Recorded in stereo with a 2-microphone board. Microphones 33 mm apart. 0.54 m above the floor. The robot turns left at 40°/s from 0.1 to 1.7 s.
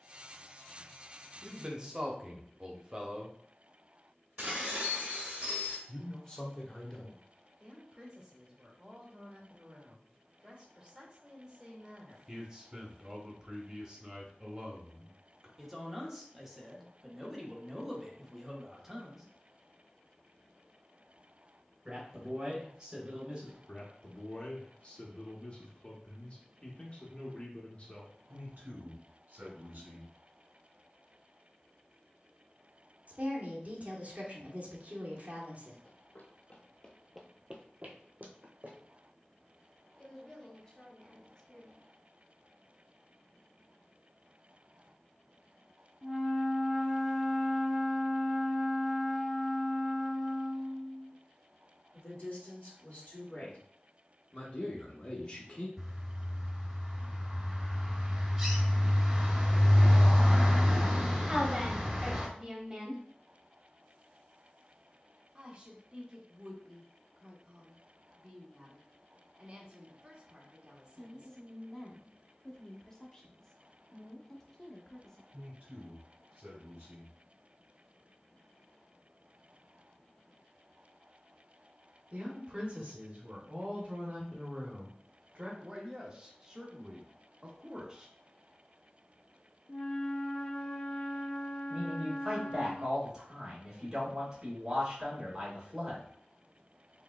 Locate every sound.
1.4 s a man speaking: 20° right (ahead or behind), 0.8 m; by 3.3 s 25° right (ahead or behind), 0.8 m
4.4 s dishes clattering: 60° right (ahead or behind), 1.3 m
5.9 s a man speaking: 25° left (ahead or behind), 1.2 m
7.6 s a woman speaking: 25° right (ahead or behind), 1.7 m
12.3 s a man speaking: 25° right (ahead or behind), 0.9 m
15.6 s a man speaking: 5° right (ahead or behind), 1.0 m
21.9 s a man speaking: 25° right (ahead or behind), 2.5 m
23.7 s a man speaking: 35° left (ahead or behind), 0.9 m
28.3 s a man speaking: 65° right (ahead or behind), 2.5 m
33.1 s a woman speaking: 45° right (ahead or behind), 1.1 m
35.9 s running footsteps: 60° left (ahead or behind), 1.1 m; by 38.8 s 65° right (ahead or behind), 1.5 m
40.0 s a woman speaking: 25° left (ahead or behind), 1.4 m
46.0 s a flute: 10° left (ahead or behind), 0.6 m
51.9 s a woman speaking: 55° left (ahead or behind), 1.7 m
54.3 s a man speaking: 30° left (ahead or behind), 0.9 m
55.8 s a bird: 10° right (ahead or behind), 1.1 m
61.3 s a woman speaking: 15° right (ahead or behind), 0.9 m
65.3 s a woman speaking: 30° right (ahead or behind), 1.1 m
71.0 s a woman speaking: 15° left (ahead or behind), 0.8 m
75.3 s a man speaking: 60° right (ahead or behind), 1.7 m
82.1 s a woman speaking: 45° right (ahead or behind), 1.0 m
85.6 s a man speaking: 20° right (ahead or behind), 0.9 m
89.7 s a flute: 35° left (ahead or behind), 0.5 m
91.7 s a man speaking: 25° right (ahead or behind), 2.5 m